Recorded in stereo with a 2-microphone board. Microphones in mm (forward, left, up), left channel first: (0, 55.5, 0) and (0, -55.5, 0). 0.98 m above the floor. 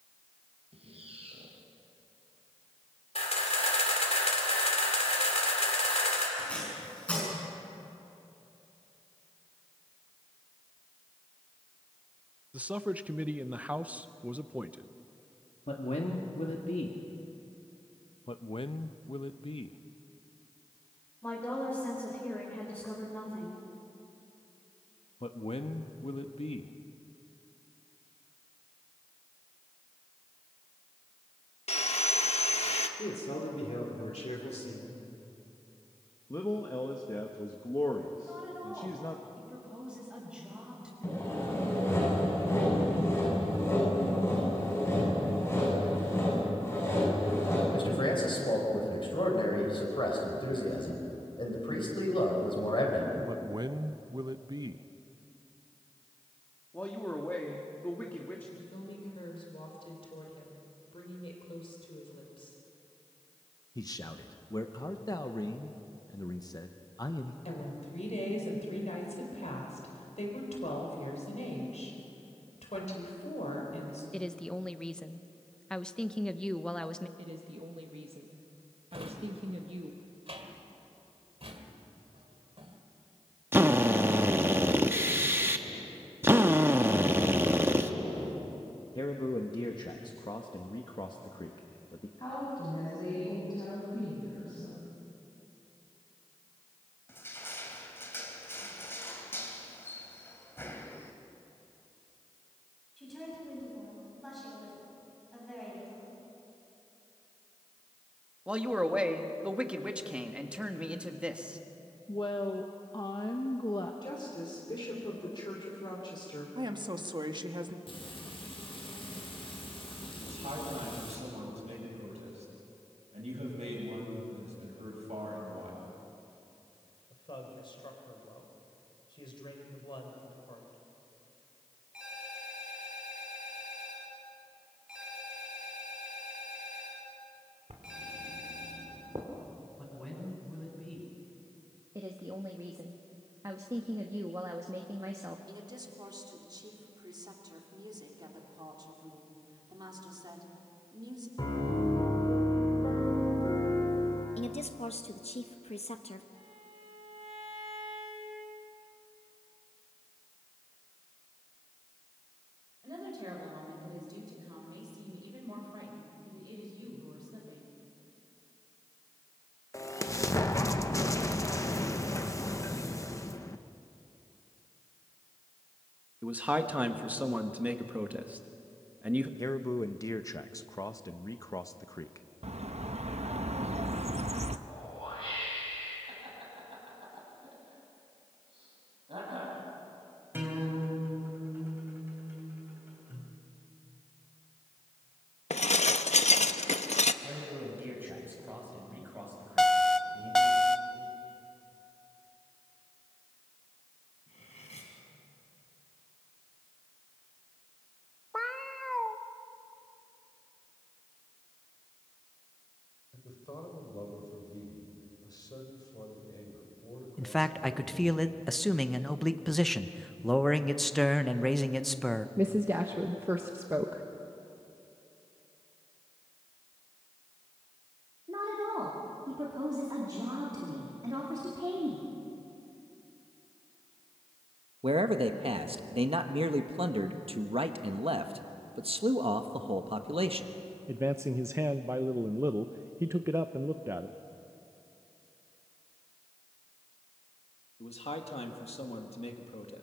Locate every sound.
0.7 s a squeak: 60° right (ahead or behind), 3.5 m
3.1 s a camera shutter: 70° left (ahead or behind), 3 m
6.4 s tape being pulled: 10° left (ahead or behind), 8 m
12.5 s a man speaking: 15° right (ahead or behind), 0.6 m
15.7 s a man speaking: 80° left, 1.6 m
18.3 s a man speaking: 50° left (ahead or behind), 0.7 m
21.2 s a woman speaking: 20° left (ahead or behind), 3.5 m
25.2 s a man speaking: 60° left (ahead or behind), 1.0 m
31.7 s sawing: 70° left (ahead or behind), 1.1 m
33.0 s a man speaking: 70° left (ahead or behind), 3 m
36.3 s a man speaking: 30° left (ahead or behind), 1.1 m
38.2 s a woman speaking: 10° right (ahead or behind), 5.5 m
41.0 s sawing: 25° left (ahead or behind), 8 m
47.7 s a man speaking: 50° left (ahead or behind), 4.5 m
53.3 s a man speaking: 40° right (ahead or behind), 0.6 m
56.7 s a man speaking: 15° left (ahead or behind), 1.6 m
58.5 s a woman speaking: 55° left (ahead or behind), 3 m
63.8 s a man speaking: 35° left (ahead or behind), 0.9 m
67.5 s a woman speaking: 80° left, 4.5 m
74.1 s a woman speaking: 5° left (ahead or behind), 0.8 m
77.2 s a woman speaking: 60° right (ahead or behind), 1.4 m
78.9 s a drawer: 60° right (ahead or behind), 1.8 m
83.5 s a drill: 20° right (ahead or behind), 0.9 m
89.0 s a man speaking: 40° left (ahead or behind), 1.2 m
92.2 s a woman speaking: 40° left (ahead or behind), 7 m
97.1 s crushing: 20° left (ahead or behind), 2 m
103.0 s a woman speaking: centre (ahead or behind), 7.5 m
108.5 s a man speaking: 10° right (ahead or behind), 1.5 m
112.1 s a woman speaking: 40° left (ahead or behind), 1.1 m
114.0 s a woman speaking: 45° left (ahead or behind), 3 m
116.5 s a woman speaking: 40° right (ahead or behind), 1.3 m
117.9 s frying: 50° left (ahead or behind), 4.5 m
120.2 s a man speaking: 75° right (ahead or behind), 7 m
127.1 s a man speaking: 45° left (ahead or behind), 3.5 m
131.9 s a ringtone: 10° right (ahead or behind), 9 m
137.7 s writing: 75° right (ahead or behind), 2.5 m
139.8 s a man speaking: 5° left (ahead or behind), 5.5 m
141.9 s a woman speaking: 30° right (ahead or behind), 1.1 m
145.5 s a woman speaking: 40° right (ahead or behind), 3 m
151.4 s a piano: 45° left (ahead or behind), 4 m
154.4 s a woman speaking: 65° left (ahead or behind), 0.9 m
156.3 s a violin: 65° right (ahead or behind), 5.5 m
162.8 s a woman speaking: 35° right (ahead or behind), 5 m
169.7 s an explosion: 25° left (ahead or behind), 0.8 m
176.2 s a man speaking: 15° right (ahead or behind), 1.1 m
179.4 s a man speaking: 30° left (ahead or behind), 0.8 m
182.4 s a bird: 70° right (ahead or behind), 0.6 m
184.7 s a whoosh: 50° left (ahead or behind), 5.5 m
186.1 s laughter: 55° right (ahead or behind), 8 m
190.3 s a guitar: 20° right (ahead or behind), 3.5 m
195.5 s dishes clattering: 80° left, 0.6 m
197.2 s a man speaking: 20° right (ahead or behind), 5 m
199.6 s an alarm: 5° left (ahead or behind), 0.5 m
204.3 s cutlery clinking: 80° left, 4 m
208.3 s a cat meowing: 5° left (ahead or behind), 0.6 m
213.1 s a man speaking: 35° left (ahead or behind), 3.5 m
217.2 s a man speaking: centre (ahead or behind), 0.7 m
222.4 s a woman speaking: 20° right (ahead or behind), 0.9 m
228.3 s a woman speaking: 35° right (ahead or behind), 2.5 m
234.8 s a man speaking: 55° right (ahead or behind), 1.1 m
240.9 s a man speaking: 25° right (ahead or behind), 0.5 m
247.8 s a man speaking: 65° left (ahead or behind), 1.6 m